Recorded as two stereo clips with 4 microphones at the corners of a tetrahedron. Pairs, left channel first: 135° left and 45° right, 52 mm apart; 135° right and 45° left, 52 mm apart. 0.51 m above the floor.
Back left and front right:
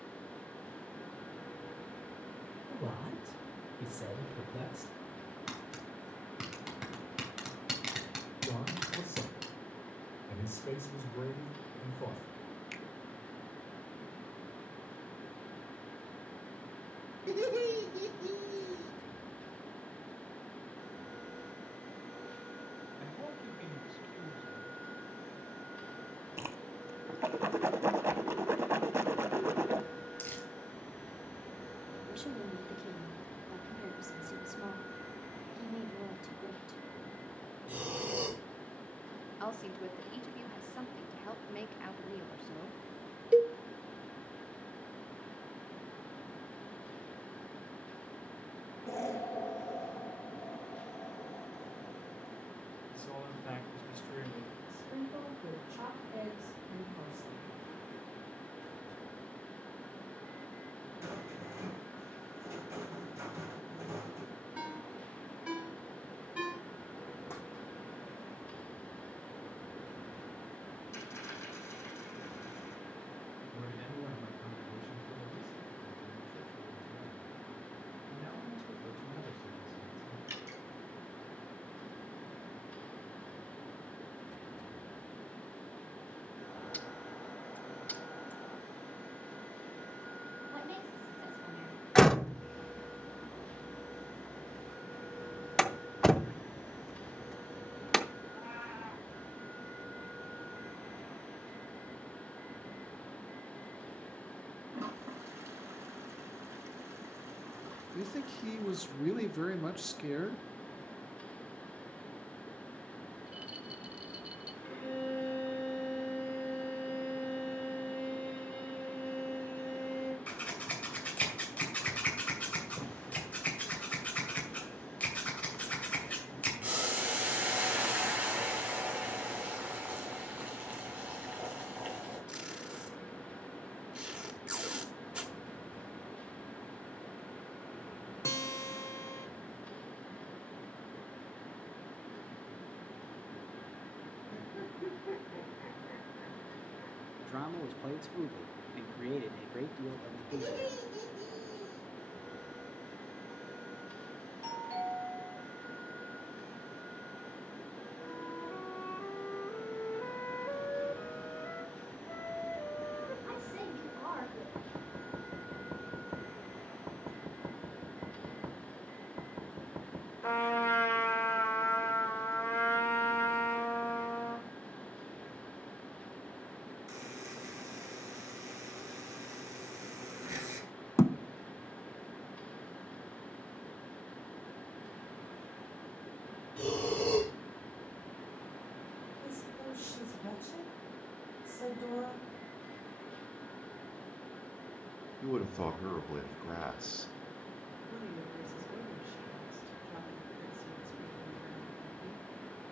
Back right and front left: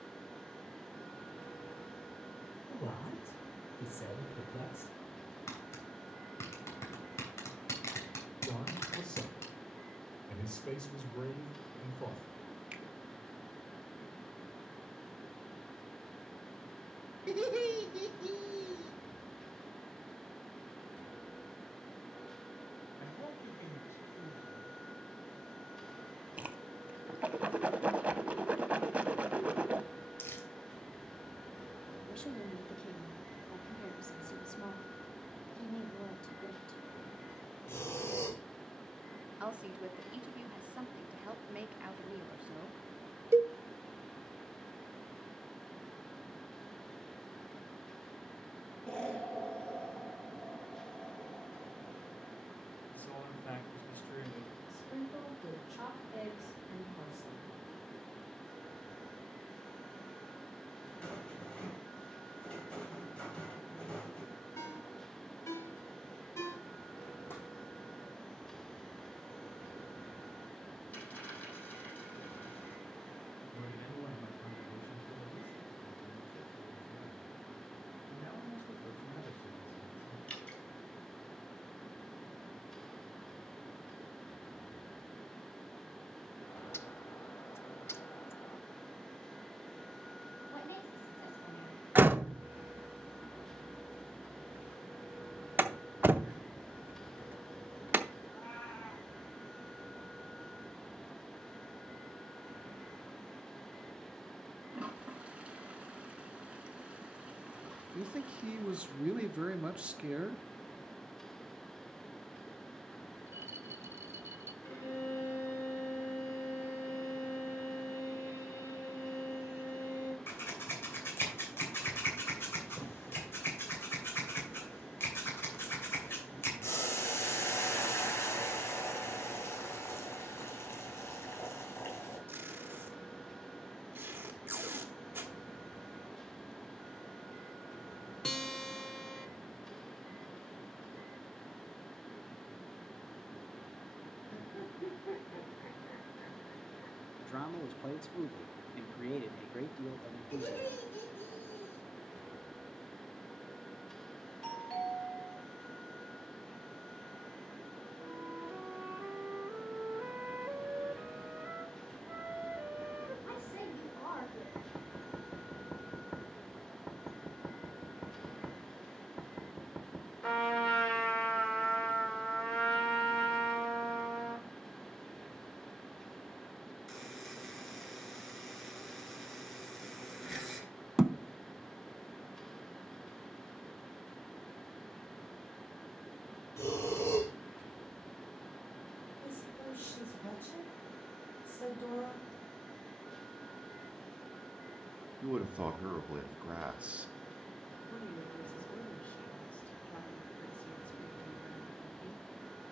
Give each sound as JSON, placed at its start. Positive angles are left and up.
{"t": 2.7, "sound": "a man speaking", "azimuth_deg": -120, "distance_m": 2.0}
{"t": 5.5, "sound": "tapping", "azimuth_deg": -130, "distance_m": 3.0}
{"t": 8.4, "sound": "a man speaking", "azimuth_deg": 155, "distance_m": 2.0}
{"t": 12.7, "sound": "a finger snap", "azimuth_deg": 55, "distance_m": 1.2}
{"t": 17.3, "sound": "laughter", "azimuth_deg": -25, "distance_m": 1.4}
{"t": 23.0, "sound": "a man speaking", "azimuth_deg": -120, "distance_m": 2.0}
{"t": 26.4, "sound": "a whoosh", "azimuth_deg": -15, "distance_m": 0.6}
{"t": 30.2, "sound": "crumpling", "azimuth_deg": -175, "distance_m": 1.5}
{"t": 32.1, "sound": "a woman speaking", "azimuth_deg": -100, "distance_m": 1.1}
{"t": 37.7, "sound": "breathing", "azimuth_deg": -105, "distance_m": 2.0}
{"t": 39.4, "sound": "a woman speaking", "azimuth_deg": 85, "distance_m": 0.8}
{"t": 43.3, "sound": "a cowbell", "azimuth_deg": 20, "distance_m": 0.9}
{"t": 48.9, "sound": "an explosion", "azimuth_deg": 155, "distance_m": 2.0}
{"t": 52.9, "sound": "a man speaking", "azimuth_deg": -175, "distance_m": 1.6}
{"t": 54.7, "sound": "a woman speaking", "azimuth_deg": -45, "distance_m": 2.0}
{"t": 61.0, "sound": "a rattle", "azimuth_deg": -70, "distance_m": 3.0}
{"t": 64.6, "sound": "a ringtone", "azimuth_deg": -115, "distance_m": 2.5}
{"t": 67.3, "sound": "tapping", "azimuth_deg": 180, "distance_m": 4.0}
{"t": 70.9, "sound": "a dropped coin", "azimuth_deg": 170, "distance_m": 5.0}
{"t": 73.5, "sound": "a man speaking", "azimuth_deg": -115, "distance_m": 1.6}
{"t": 80.3, "sound": "dripping", "azimuth_deg": -70, "distance_m": 2.5}
{"t": 86.5, "sound": "a bird", "azimuth_deg": -170, "distance_m": 0.7}
{"t": 90.5, "sound": "a woman speaking", "azimuth_deg": -100, "distance_m": 3.5}
{"t": 92.0, "sound": "a door slam", "azimuth_deg": 60, "distance_m": 0.6}
{"t": 98.2, "sound": "a cat meowing", "azimuth_deg": -95, "distance_m": 3.0}
{"t": 104.7, "sound": "a toilet flushing", "azimuth_deg": -20, "distance_m": 1.0}
{"t": 107.9, "sound": "a man speaking", "azimuth_deg": 60, "distance_m": 0.8}
{"t": 113.2, "sound": "a rattle", "azimuth_deg": 20, "distance_m": 0.7}
{"t": 114.6, "sound": "a violin", "azimuth_deg": -165, "distance_m": 5.5}
{"t": 120.3, "sound": "scissors", "azimuth_deg": -165, "distance_m": 2.5}
{"t": 126.6, "sound": "boiling", "azimuth_deg": -105, "distance_m": 2.5}
{"t": 132.3, "sound": "tape being pulled", "azimuth_deg": 15, "distance_m": 1.3}
{"t": 138.2, "sound": "a guitar", "azimuth_deg": 145, "distance_m": 0.9}
{"t": 144.3, "sound": "laughter", "azimuth_deg": -175, "distance_m": 2.0}
{"t": 147.2, "sound": "a man speaking", "azimuth_deg": -85, "distance_m": 0.9}
{"t": 150.3, "sound": "laughter", "azimuth_deg": -95, "distance_m": 4.0}
{"t": 154.4, "sound": "a doorbell", "azimuth_deg": -55, "distance_m": 6.5}
{"t": 158.0, "sound": "a flute", "azimuth_deg": 95, "distance_m": 0.9}
{"t": 163.2, "sound": "a woman speaking", "azimuth_deg": -100, "distance_m": 1.9}
{"t": 164.6, "sound": "knocking", "azimuth_deg": -35, "distance_m": 0.9}
{"t": 170.2, "sound": "a trumpet", "azimuth_deg": 155, "distance_m": 2.0}
{"t": 176.9, "sound": "a buzzer", "azimuth_deg": -50, "distance_m": 2.5}
{"t": 181.0, "sound": "a thud", "azimuth_deg": 125, "distance_m": 0.7}
{"t": 186.6, "sound": "breathing", "azimuth_deg": -160, "distance_m": 5.0}
{"t": 189.2, "sound": "a woman speaking", "azimuth_deg": 180, "distance_m": 2.5}
{"t": 195.2, "sound": "a man speaking", "azimuth_deg": 85, "distance_m": 0.9}
{"t": 197.9, "sound": "a woman speaking", "azimuth_deg": -80, "distance_m": 1.7}